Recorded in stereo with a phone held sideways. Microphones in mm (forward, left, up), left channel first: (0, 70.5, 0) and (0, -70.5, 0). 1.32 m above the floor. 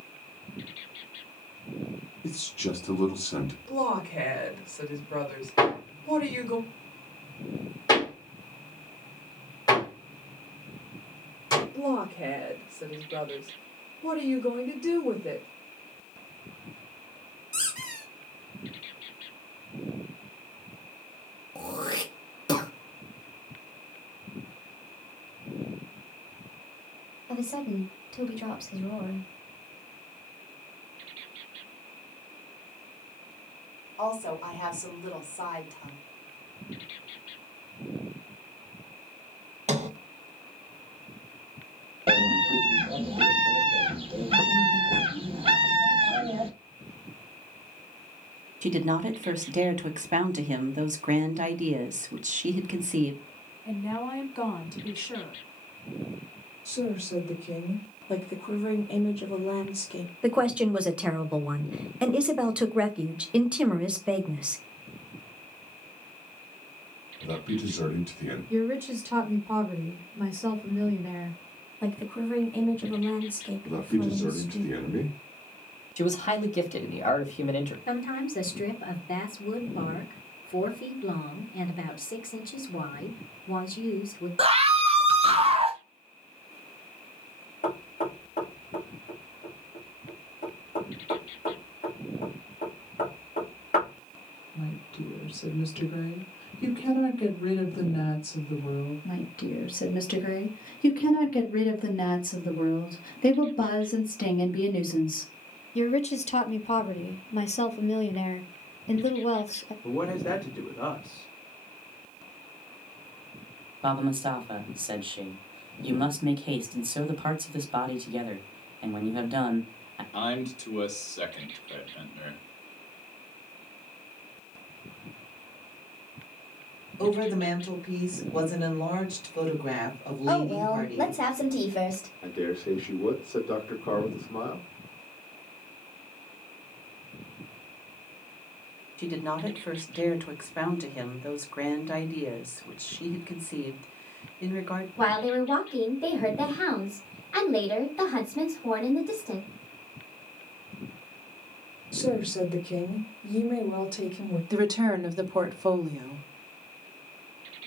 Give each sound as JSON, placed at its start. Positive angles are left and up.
{"t": 2.2, "sound": "a man speaking", "side_deg": 45, "distance_m": 1.1}
{"t": 3.7, "sound": "a woman speaking", "side_deg": 70, "distance_m": 3.0}
{"t": 5.6, "sound": "hammering", "side_deg": 30, "distance_m": 1.6}
{"t": 11.7, "sound": "a woman speaking", "side_deg": 60, "distance_m": 2.0}
{"t": 17.5, "sound": "a squeak", "side_deg": 60, "distance_m": 1.7}
{"t": 21.6, "sound": "throat clearing", "side_deg": 30, "distance_m": 0.8}
{"t": 27.3, "sound": "a woman speaking", "side_deg": 70, "distance_m": 3.0}
{"t": 34.0, "sound": "a woman speaking", "side_deg": 60, "distance_m": 2.0}
{"t": 39.7, "sound": "a sliding door", "side_deg": -55, "distance_m": 0.6}
{"t": 42.1, "sound": "a scream", "side_deg": -40, "distance_m": 0.9}
{"t": 48.6, "sound": "a woman speaking", "side_deg": -60, "distance_m": 0.7}
{"t": 53.6, "sound": "a woman speaking", "side_deg": 30, "distance_m": 1.7}
{"t": 56.6, "sound": "a woman speaking", "side_deg": 55, "distance_m": 2.5}
{"t": 58.1, "sound": "a woman speaking", "side_deg": 45, "distance_m": 1.2}
{"t": 60.2, "sound": "a woman speaking", "side_deg": -10, "distance_m": 0.8}
{"t": 67.2, "sound": "a man speaking", "side_deg": 55, "distance_m": 2.5}
{"t": 68.5, "sound": "a woman speaking", "side_deg": -15, "distance_m": 0.8}
{"t": 71.8, "sound": "a woman speaking", "side_deg": 10, "distance_m": 1.6}
{"t": 73.6, "sound": "a man speaking", "side_deg": 25, "distance_m": 1.5}
{"t": 76.0, "sound": "a man speaking", "side_deg": 55, "distance_m": 1.1}
{"t": 77.9, "sound": "a woman speaking", "side_deg": 80, "distance_m": 1.3}
{"t": 84.4, "sound": "a scream", "side_deg": -45, "distance_m": 0.7}
{"t": 87.6, "sound": "knocking", "side_deg": 80, "distance_m": 2.0}
{"t": 94.5, "sound": "a woman speaking", "side_deg": 45, "distance_m": 2.0}
{"t": 99.0, "sound": "a woman speaking", "side_deg": 75, "distance_m": 1.5}
{"t": 105.8, "sound": "a woman speaking", "side_deg": 50, "distance_m": 0.6}
{"t": 109.8, "sound": "a man speaking", "side_deg": 30, "distance_m": 1.4}
{"t": 113.8, "sound": "a man speaking", "side_deg": -35, "distance_m": 0.9}
{"t": 120.1, "sound": "a man speaking", "side_deg": 55, "distance_m": 1.3}
{"t": 127.0, "sound": "a woman speaking", "side_deg": 75, "distance_m": 2.5}
{"t": 130.3, "sound": "a woman speaking", "side_deg": 75, "distance_m": 2.5}
{"t": 132.2, "sound": "a man speaking", "side_deg": 35, "distance_m": 1.5}
{"t": 139.0, "sound": "a woman speaking", "side_deg": 15, "distance_m": 1.1}
{"t": 145.0, "sound": "a woman speaking", "side_deg": 20, "distance_m": 1.7}
{"t": 151.9, "sound": "a woman speaking", "side_deg": 35, "distance_m": 1.4}
{"t": 154.5, "sound": "a woman speaking", "side_deg": -25, "distance_m": 0.6}